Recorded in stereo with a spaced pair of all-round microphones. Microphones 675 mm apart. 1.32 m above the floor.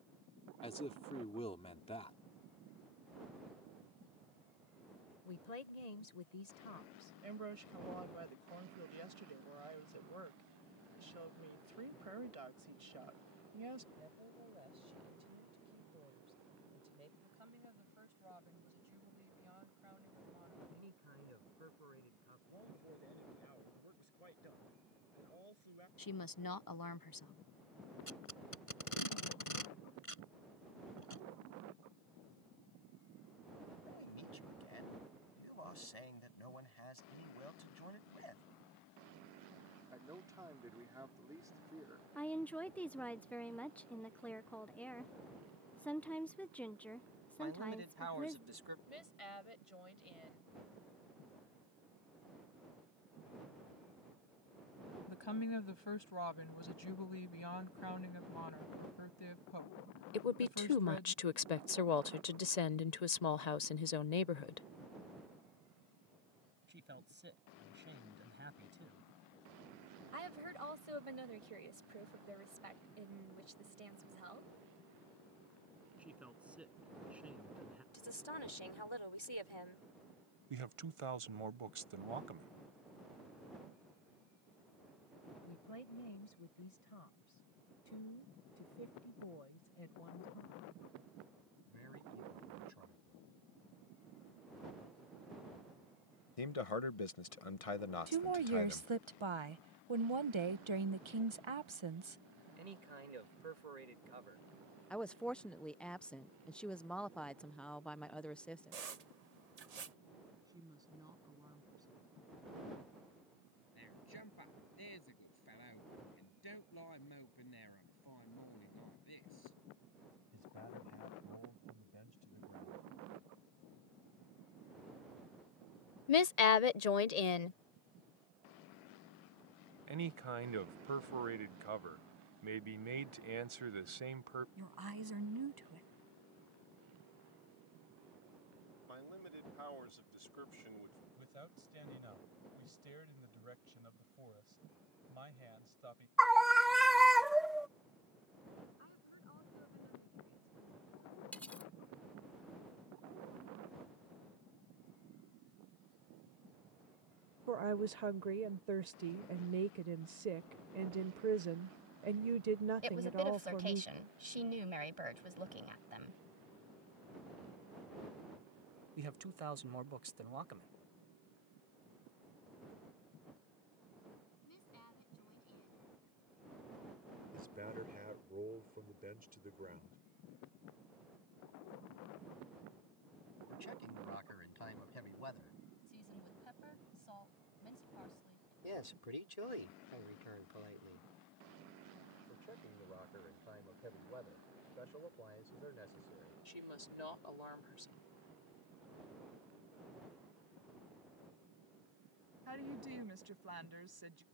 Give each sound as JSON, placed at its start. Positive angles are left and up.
{"t": 0.6, "sound": "a man speaking", "side_deg": 10}
{"t": 5.2, "sound": "a woman speaking", "side_deg": 80}
{"t": 7.2, "sound": "a woman speaking", "side_deg": -55}
{"t": 14.0, "sound": "a woman speaking", "side_deg": -70}
{"t": 17.2, "sound": "a woman speaking", "side_deg": -55}
{"t": 20.7, "sound": "a man speaking", "side_deg": -90}
{"t": 22.5, "sound": "a man speaking", "side_deg": 65}
{"t": 26.0, "sound": "a woman speaking", "side_deg": 35}
{"t": 28.1, "sound": "tape being pulled", "side_deg": 55}
{"t": 33.8, "sound": "a man speaking", "side_deg": 65}
{"t": 39.9, "sound": "a man speaking", "side_deg": -5}
{"t": 42.1, "sound": "a woman speaking", "side_deg": 0}
{"t": 47.4, "sound": "a man speaking", "side_deg": -35}
{"t": 48.9, "sound": "a woman speaking", "side_deg": 55}
{"t": 55.1, "sound": "a woman speaking", "side_deg": 40}
{"t": 60.1, "sound": "a woman speaking", "side_deg": 80}
{"t": 66.7, "sound": "a man speaking", "side_deg": -15}
{"t": 70.1, "sound": "a woman speaking", "side_deg": -55}
{"t": 76.0, "sound": "a man speaking", "side_deg": 0}
{"t": 77.9, "sound": "a woman speaking", "side_deg": 45}
{"t": 80.5, "sound": "a man speaking", "side_deg": -55}
{"t": 85.4, "sound": "a woman speaking", "side_deg": 55}
{"t": 91.7, "sound": "a man speaking", "side_deg": -85}
{"t": 96.4, "sound": "a man speaking", "side_deg": 60}
{"t": 98.1, "sound": "a woman speaking", "side_deg": -45}
{"t": 102.6, "sound": "a man speaking", "side_deg": -85}
{"t": 104.9, "sound": "a woman speaking", "side_deg": 0}
{"t": 108.7, "sound": "a squeak", "side_deg": -70}
{"t": 110.5, "sound": "a woman speaking", "side_deg": -5}
{"t": 113.8, "sound": "a man speaking", "side_deg": 35}
{"t": 120.3, "sound": "a man speaking", "side_deg": -40}
{"t": 126.1, "sound": "a woman speaking", "side_deg": 70}
{"t": 129.9, "sound": "a man speaking", "side_deg": -50}
{"t": 134.6, "sound": "a woman speaking", "side_deg": -35}
{"t": 138.9, "sound": "a man speaking", "side_deg": -65}
{"t": 141.2, "sound": "a man speaking", "side_deg": -60}
{"t": 146.2, "sound": "a scream", "side_deg": 0}
{"t": 148.8, "sound": "a woman speaking", "side_deg": 50}
{"t": 151.3, "sound": "cutlery clinking", "side_deg": 0}
{"t": 157.5, "sound": "a woman speaking", "side_deg": -80}
{"t": 162.8, "sound": "a woman speaking", "side_deg": -60}
{"t": 169.0, "sound": "a man speaking", "side_deg": -60}
{"t": 174.4, "sound": "a woman speaking", "side_deg": 30}
{"t": 177.3, "sound": "a man speaking", "side_deg": -15}
{"t": 183.5, "sound": "a man speaking", "side_deg": 85}
{"t": 185.9, "sound": "a woman speaking", "side_deg": 45}
{"t": 188.6, "sound": "a man speaking", "side_deg": 70}
{"t": 192.3, "sound": "a man speaking", "side_deg": -85}
{"t": 196.4, "sound": "a woman speaking", "side_deg": 80}
{"t": 202.5, "sound": "a woman speaking", "side_deg": -35}